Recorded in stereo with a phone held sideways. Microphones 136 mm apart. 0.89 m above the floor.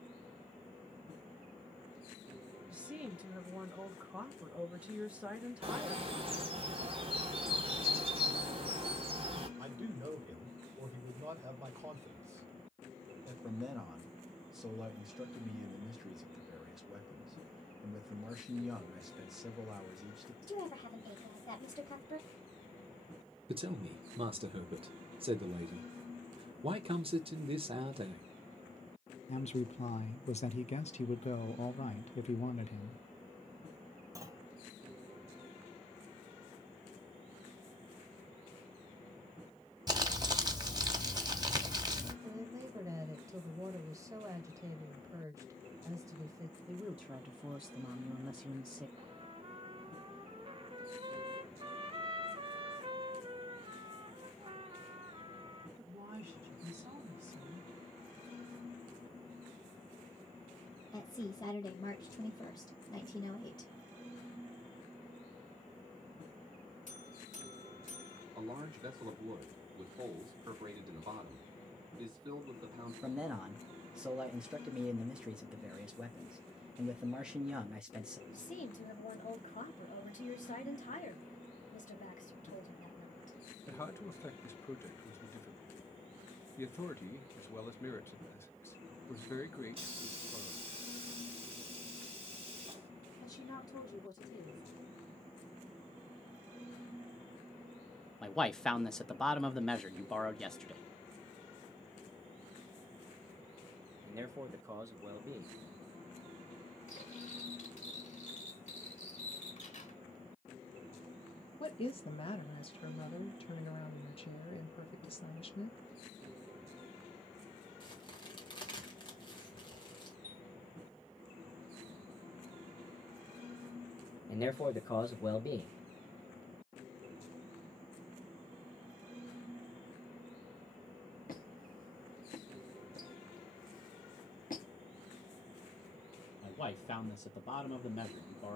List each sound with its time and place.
2.7 s a woman speaking: 10° right (ahead or behind), 0.9 m
5.6 s a bird: 40° right (ahead or behind), 0.7 m
9.6 s a man speaking: 20° right (ahead or behind), 1.7 m
13.4 s a man speaking: 5° right (ahead or behind), 1.1 m
20.4 s a woman speaking: 40° left (ahead or behind), 2 m
23.5 s a man speaking: 40° right (ahead or behind), 0.8 m
29.3 s a man speaking: 55° left (ahead or behind), 0.5 m
34.1 s a clunk: 25° right (ahead or behind), 0.6 m
39.9 s crumpling: 30° right (ahead or behind), 0.9 m
42.2 s a woman speaking: 25° right (ahead or behind), 1.1 m
46.7 s a woman speaking: 10° right (ahead or behind), 0.7 m
49.0 s a trumpet: 40° right (ahead or behind), 0.6 m
55.8 s a woman speaking: 40° right (ahead or behind), 1.0 m
60.9 s a woman speaking: 35° left (ahead or behind), 1.2 m
66.9 s a buzzer: 65° left (ahead or behind), 1.7 m
68.3 s a man speaking: 35° right (ahead or behind), 1.5 m
73.0 s a man speaking: 5° right (ahead or behind), 1.1 m
78.3 s a woman speaking: 65° left (ahead or behind), 1.3 m
83.7 s a man speaking: 20° left (ahead or behind), 0.7 m
89.7 s a hiss: 45° right (ahead or behind), 1.0 m
93.2 s a woman speaking: 25° left (ahead or behind), 2.0 m
98.2 s a man speaking: 5° left (ahead or behind), 0.6 m
104.0 s a man speaking: 20° right (ahead or behind), 0.6 m
106.9 s cutlery clinking: 60° left (ahead or behind), 1.1 m
111.6 s a woman speaking: 40° left (ahead or behind), 1.0 m
117.8 s a crack: 35° left (ahead or behind), 1.3 m
120.2 s a chime: 55° left (ahead or behind), 1.1 m
124.3 s a man speaking: 25° left (ahead or behind), 0.6 m
131.3 s a squeak: 80° left, 1.0 m
136.4 s a man speaking: 55° left (ahead or behind), 0.7 m